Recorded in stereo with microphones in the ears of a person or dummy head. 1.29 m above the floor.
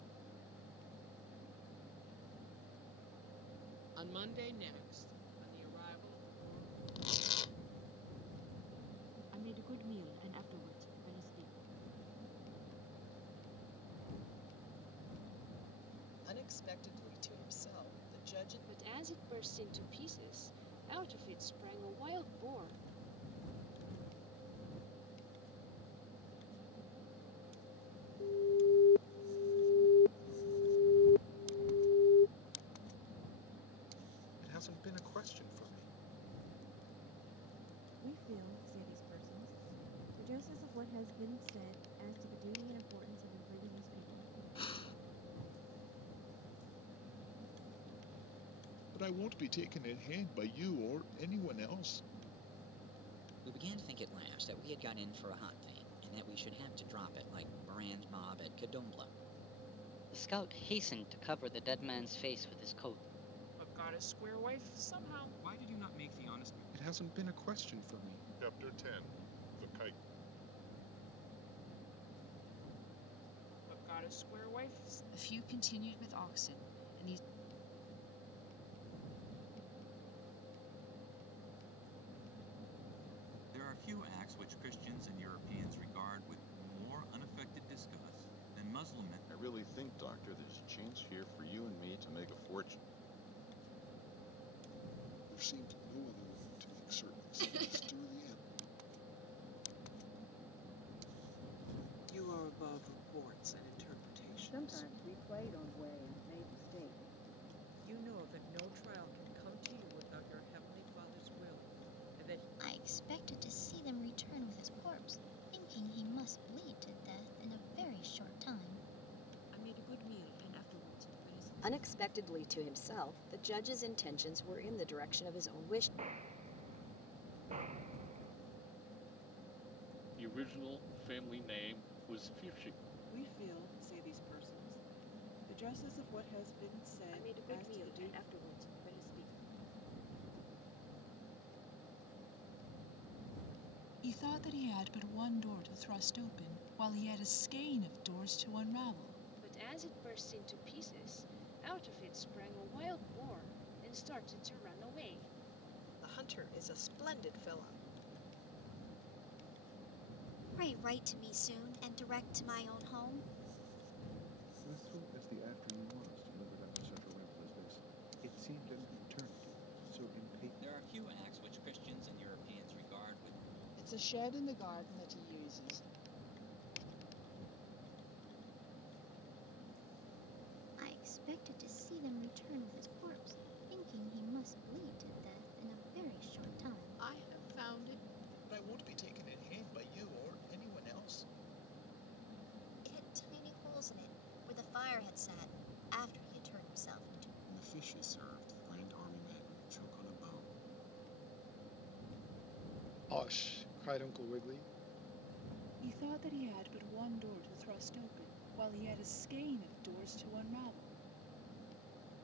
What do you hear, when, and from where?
4.0 s a woman speaking: 20° right (ahead or behind); by 6.8 s 80° right
6.9 s tearing paper: 25° left (ahead or behind)
9.3 s a woman speaking: 30° right (ahead or behind)
16.2 s a woman speaking: 55° left (ahead or behind)
18.7 s a woman speaking: 30° right (ahead or behind)
28.2 s an alarm: 50° left (ahead or behind)
34.4 s a man speaking: 80° left
38.0 s a woman speaking: 60° right (ahead or behind)
44.5 s a whoosh: 30° left (ahead or behind)
49.0 s a man speaking: 50° left (ahead or behind)
53.5 s a man speaking: 30° right (ahead or behind)
60.1 s a man speaking: 5° left (ahead or behind)
63.6 s a woman speaking: 65° right (ahead or behind)
65.4 s a man speaking: 65° left (ahead or behind)
66.7 s a man speaking: 65° right (ahead or behind)
68.4 s a man speaking: 80° right
73.7 s a woman speaking: 50° left (ahead or behind)
75.1 s a woman speaking: 70° left (ahead or behind)
83.5 s a man speaking: 55° right (ahead or behind)
89.3 s a man speaking: 20° left (ahead or behind)
95.3 s a man speaking: 50° left (ahead or behind)
97.4 s laughter: 80° right
102.1 s a woman speaking: 65° left (ahead or behind)
104.5 s a woman speaking: 15° left (ahead or behind)
107.8 s a woman speaking: 45° right (ahead or behind)
112.6 s a woman speaking: 65° left (ahead or behind)
119.5 s a woman speaking: 65° left (ahead or behind)
121.6 s a woman speaking: 10° left (ahead or behind)
126.0 s a gunshot: 35° right (ahead or behind)
130.2 s a man speaking: 5° right (ahead or behind)
133.1 s a woman speaking: 45° left (ahead or behind)
137.1 s a woman speaking: 45° left (ahead or behind)
144.0 s a woman speaking: 70° left (ahead or behind)
149.4 s a woman speaking: 5° left (ahead or behind)
156.0 s a woman speaking: 70° left (ahead or behind)
160.6 s a woman speaking: 75° left (ahead or behind)
164.6 s a man speaking: 35° right (ahead or behind)
170.6 s a man speaking: 35° right (ahead or behind)
173.8 s a woman speaking: 25° left (ahead or behind)
180.8 s a woman speaking: 60° right (ahead or behind)
187.0 s a woman speaking: 80° left
188.5 s a man speaking: 55° left (ahead or behind)
192.8 s a woman speaking: 85° left
197.5 s a man speaking: 85° left
203.1 s a man speaking: 5° left (ahead or behind)
205.8 s a woman speaking: 50° right (ahead or behind)